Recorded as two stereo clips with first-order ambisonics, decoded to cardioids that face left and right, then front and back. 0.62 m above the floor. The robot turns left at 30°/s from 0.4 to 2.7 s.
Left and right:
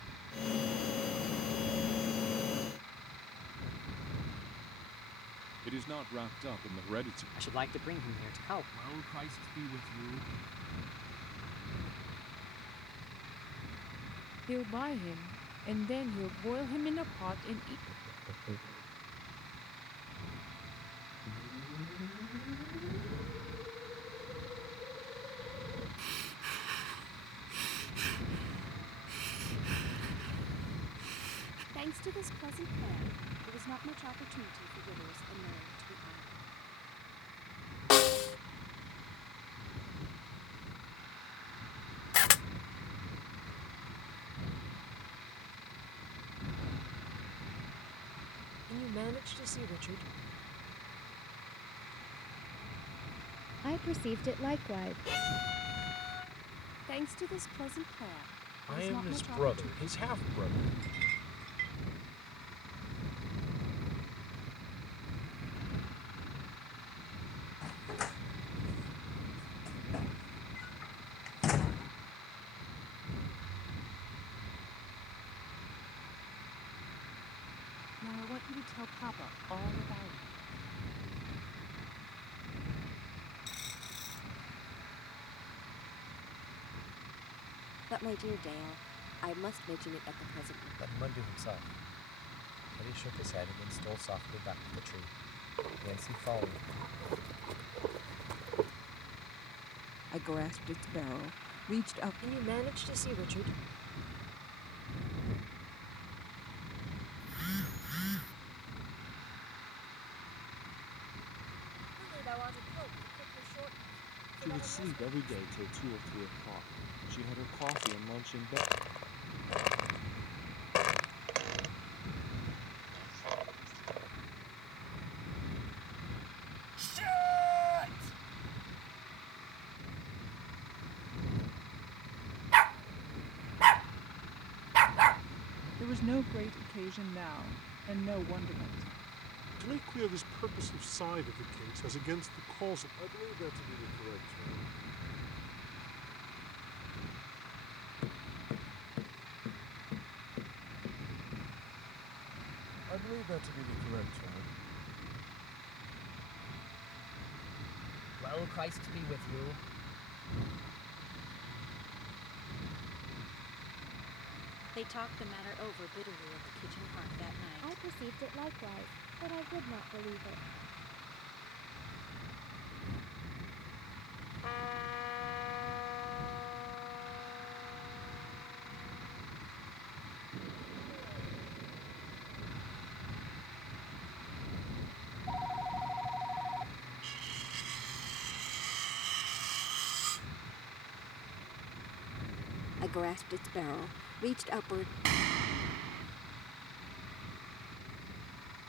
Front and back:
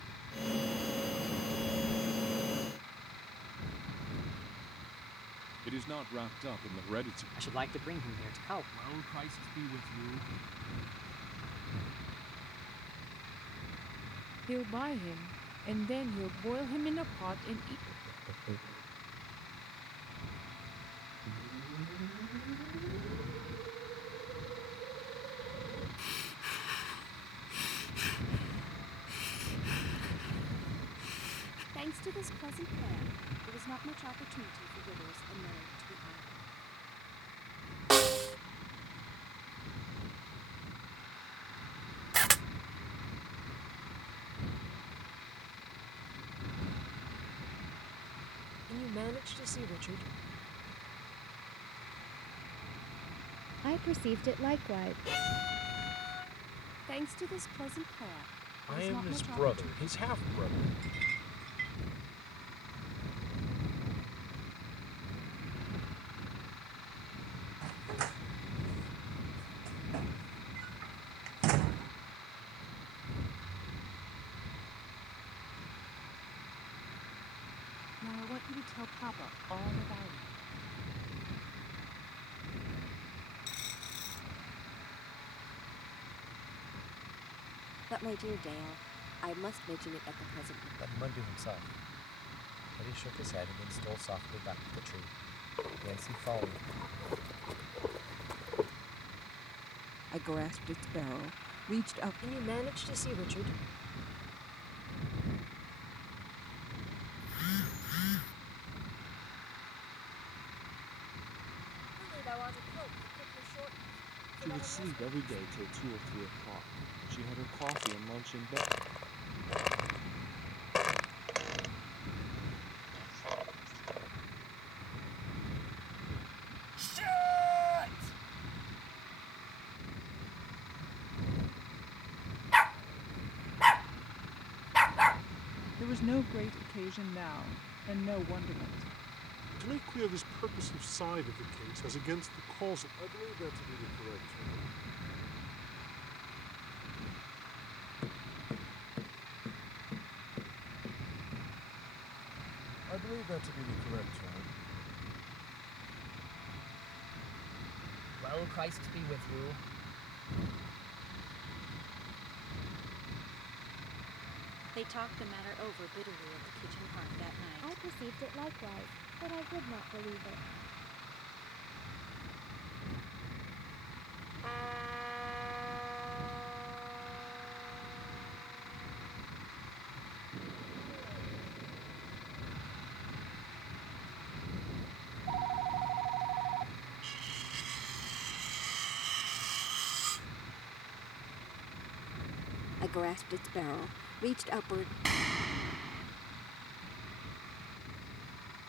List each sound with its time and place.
5.7 s a man speaking: 125° right
7.3 s a man speaking: 95° left
8.7 s a man speaking: 150° right
14.5 s a woman speaking: 110° left
17.9 s laughter: 155° right
21.3 s a whoosh: 160° left
26.0 s breathing: 50° right
31.8 s a woman speaking: 100° right
37.9 s a snare drum: 110° left
42.1 s a camera shutter: 110° left
48.7 s a woman speaking: 125° right
53.6 s a woman speaking: 175° left
55.0 s a violin: 45° left
56.9 s a woman speaking: 95° left
58.7 s a man speaking: 35° left
60.8 s a clink: 110° right
67.6 s a dog barking: 150° left
73.2 s an explosion: 110° right
78.0 s a woman speaking: 50° left
83.5 s a dropped coin: 20° left
87.9 s a woman speaking: 70° left
90.8 s a man speaking: 60° left
95.6 s breathing: 70° right
100.1 s a woman speaking: 120° left
102.2 s a woman speaking: 85° right
107.2 s a phone buzzing: straight ahead
112.0 s a woman speaking: 65° right
114.4 s a man speaking: 115° left
117.6 s a crack: 70° left
121.3 s a squeak: 105° right
126.8 s a shout: 130° right
132.5 s a dog barking: 90° right
135.8 s a woman speaking: 45° right
139.6 s a man speaking: 130° right
143.0 s a man speaking: 65° left
148.0 s footsteps: 70° left; by 151.4 s 75° left
152.9 s a man speaking: 75° right
158.2 s a man speaking: 145° left
164.8 s a woman speaking: 150° left
167.6 s a woman speaking: 115° right
174.4 s a trumpet: 100° left
180.3 s an explosion: 125° right
185.1 s a phone ringing: straight behind
187.0 s cutlery clinking: 130° right
192.8 s a woman speaking: 40° left
195.1 s an explosion: 100° right